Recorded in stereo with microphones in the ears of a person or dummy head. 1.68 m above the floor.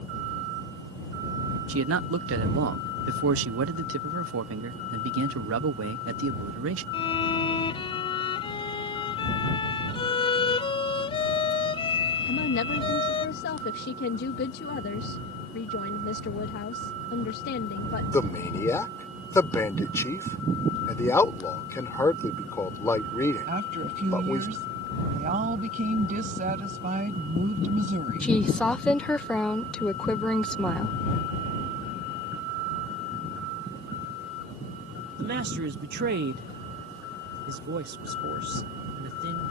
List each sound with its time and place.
1.7 s a man speaking: 80° right
6.9 s a violin: 30° left (ahead or behind)
12.3 s a woman speaking: 60° left (ahead or behind)
18.1 s a man speaking: 15° left (ahead or behind)
23.5 s a woman speaking: 40° right (ahead or behind)
28.2 s a woman speaking: 5° left (ahead or behind)
35.2 s a man speaking: 55° right (ahead or behind)